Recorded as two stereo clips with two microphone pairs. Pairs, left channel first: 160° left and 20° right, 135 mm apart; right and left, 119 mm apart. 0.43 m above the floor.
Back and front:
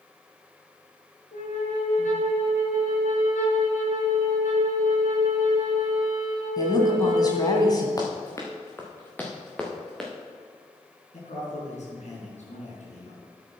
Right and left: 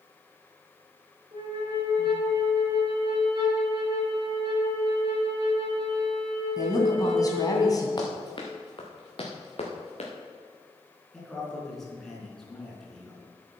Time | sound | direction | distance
1.3 | a flute | 140° left | 4.5 m
6.6 | a woman speaking | 145° right | 2.5 m
8.0 | running footsteps | 140° right | 3 m
11.1 | a man speaking | 175° right | 4.5 m